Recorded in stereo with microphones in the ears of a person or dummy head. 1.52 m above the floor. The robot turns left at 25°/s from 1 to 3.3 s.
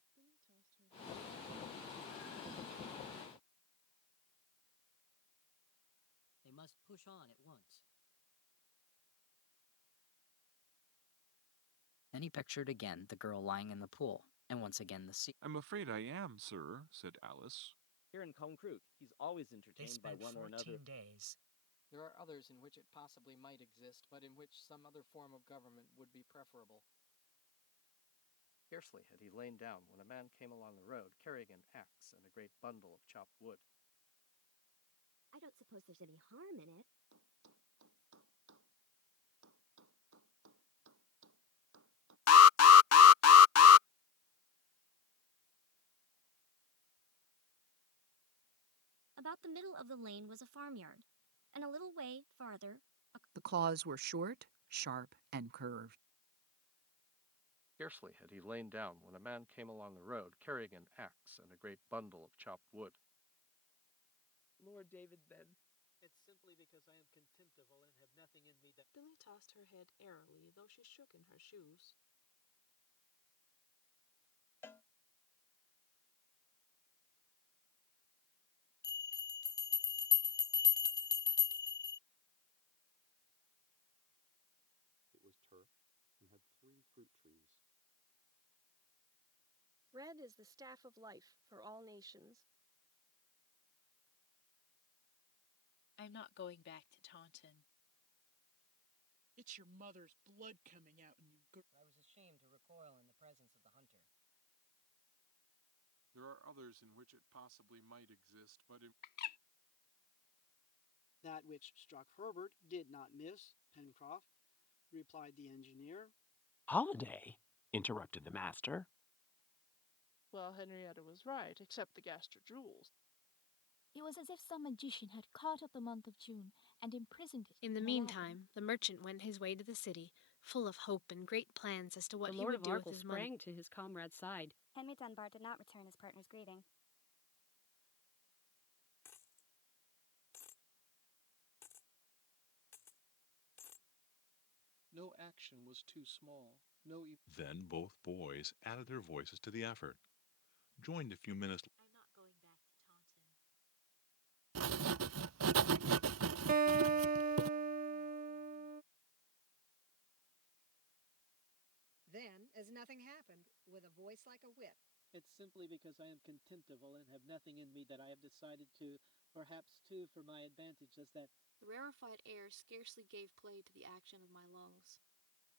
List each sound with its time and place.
0.1 s a woman speaking: 45° right; by 3.4 s 100° right
6.4 s a man speaking: 85° left
12.1 s a man speaking: 70° left (ahead or behind)
15.4 s a man speaking: 60° right (ahead or behind)
18.1 s a man speaking: 65° left (ahead or behind)
19.8 s a man speaking: 80° right
21.9 s a man speaking: 30° left (ahead or behind)
28.7 s a man speaking: 45° left (ahead or behind)
35.3 s a woman speaking: 65° right (ahead or behind)
37.1 s a thud: 70° right (ahead or behind)
42.3 s an alarm: 75° left (ahead or behind)
49.2 s a woman speaking: 80° right
53.4 s a woman speaking: 55° right (ahead or behind)
57.8 s a man speaking: 10° right (ahead or behind)
64.6 s a woman speaking: 10° left (ahead or behind)
66.0 s a man speaking: 20° left (ahead or behind)
68.9 s a woman speaking: 90° left
74.6 s a cowbell: 15° left (ahead or behind)
78.8 s a bell: 20° left (ahead or behind)
85.1 s a man speaking: 40° right (ahead or behind)
89.9 s a woman speaking: 20° right (ahead or behind)
96.0 s a woman speaking: 60° left (ahead or behind)
99.4 s a woman speaking: 40° right (ahead or behind)
101.7 s a man speaking: 40° right (ahead or behind)
106.1 s a man speaking: 85° right
109.0 s a bird: 55° left (ahead or behind)
111.2 s a man speaking: 40° left (ahead or behind)
116.7 s a woman speaking: 10° left (ahead or behind)
120.3 s a woman speaking: 25° left (ahead or behind)
124.0 s a woman speaking: 25° left (ahead or behind)
127.6 s a woman speaking: 60° left (ahead or behind)
132.3 s a woman speaking: 15° left (ahead or behind)
134.8 s a woman speaking: 25° left (ahead or behind)
139.1 s a dropped coin: 15° left (ahead or behind)
144.9 s a man speaking: 35° right (ahead or behind)
147.3 s a man speaking: 55° left (ahead or behind)
151.8 s a woman speaking: 70° right (ahead or behind)
154.6 s writing: 80° right
156.5 s a guitar: 45° right (ahead or behind)
162.1 s a woman speaking: 45° right (ahead or behind)
165.1 s a man speaking: 25° right (ahead or behind)
171.6 s a woman speaking: 65° right (ahead or behind)